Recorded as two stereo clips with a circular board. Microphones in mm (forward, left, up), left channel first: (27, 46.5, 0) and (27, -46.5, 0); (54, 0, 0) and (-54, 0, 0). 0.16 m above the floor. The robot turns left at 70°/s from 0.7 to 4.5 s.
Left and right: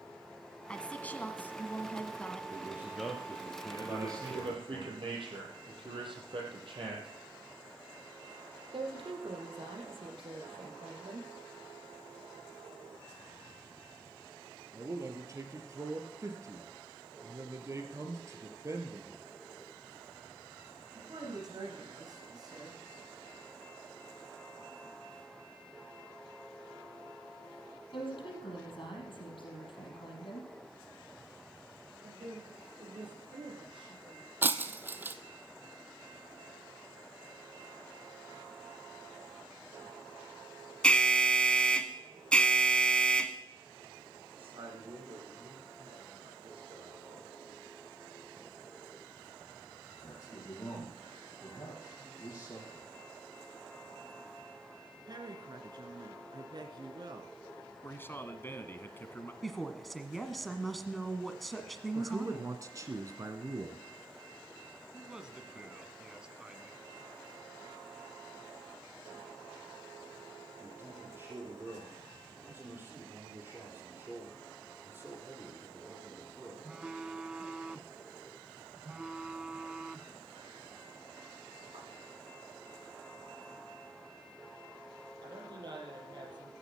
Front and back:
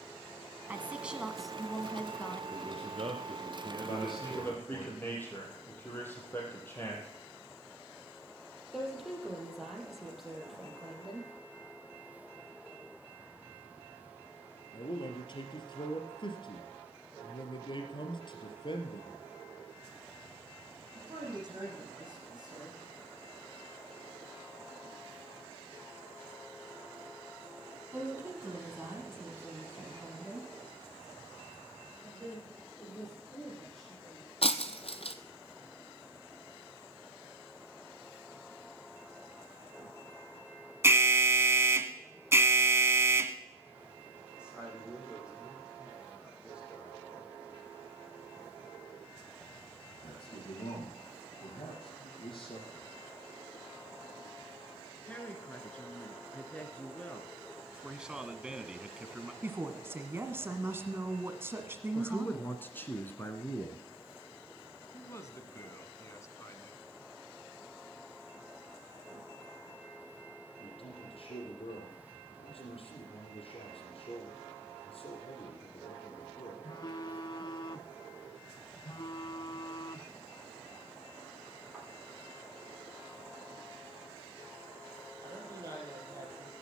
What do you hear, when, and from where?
0.7 s a woman speaking: 145° left, 1.1 m; by 2.4 s 25° left, 1.1 m
2.5 s a man speaking: 140° right, 3 m; by 4.9 s 80° left, 3 m
3.9 s a man speaking: 25° right, 5 m; by 7.1 s 70° right, 5 m
8.7 s a woman speaking: 90° right, 4 m
14.7 s a man speaking: 35° right, 3 m
20.9 s a man speaking: 130° right, 9 m
27.9 s a woman speaking: 110° left, 4 m
32.0 s a woman speaking: 80° right, 5.5 m
34.4 s breaking glass: 20° right, 0.8 m
40.8 s an alarm: 150° left, 0.8 m
44.4 s a man speaking: 100° right, 9 m
50.0 s a man speaking: 30° left, 6 m
55.1 s a woman speaking: 75° right, 1.9 m
57.8 s a man speaking: 110° left, 1.1 m
59.4 s a woman speaking: 175° left, 1.2 m
62.0 s a man speaking: 60° right, 1.7 m
64.9 s a man speaking: 15° right, 1.3 m
70.6 s a man speaking: 25° right, 5 m
76.6 s a phone buzzing: 10° right, 0.5 m
81.7 s a thud: 100° right, 9 m
85.2 s a woman speaking: 125° right, 5.5 m